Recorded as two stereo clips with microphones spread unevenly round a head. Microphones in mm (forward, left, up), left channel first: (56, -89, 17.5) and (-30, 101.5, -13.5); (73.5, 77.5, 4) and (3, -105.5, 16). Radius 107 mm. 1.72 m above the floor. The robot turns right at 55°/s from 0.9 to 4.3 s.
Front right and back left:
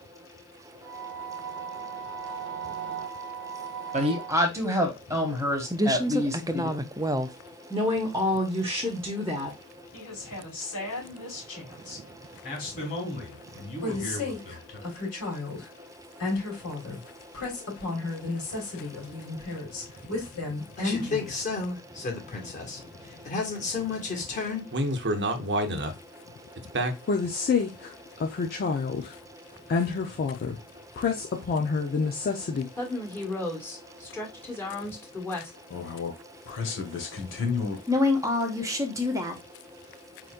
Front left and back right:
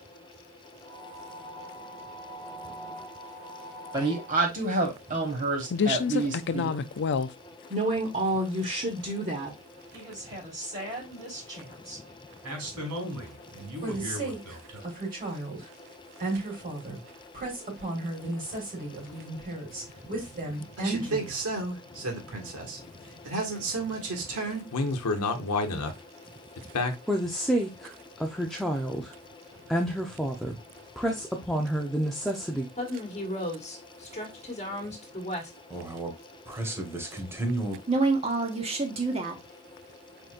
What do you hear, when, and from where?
3.9 s a woman speaking: 175° left, 1.1 m; by 6.7 s 165° right, 1.1 m
5.7 s a woman speaking: 40° left, 0.5 m
7.7 s a woman speaking: 165° right, 0.9 m
9.9 s a woman speaking: 50° right, 3 m
12.4 s a man speaking: 115° right, 3 m
13.8 s a woman speaking: 70° right, 3 m
20.8 s a man speaking: 120° right, 1.7 m
24.7 s a man speaking: 75° left, 0.8 m
27.1 s a woman speaking: 20° right, 0.7 m
32.8 s a woman speaking: 10° left, 1.8 m
35.7 s a man speaking: 30° right, 1.6 m
37.9 s a woman speaking: 165° right, 0.8 m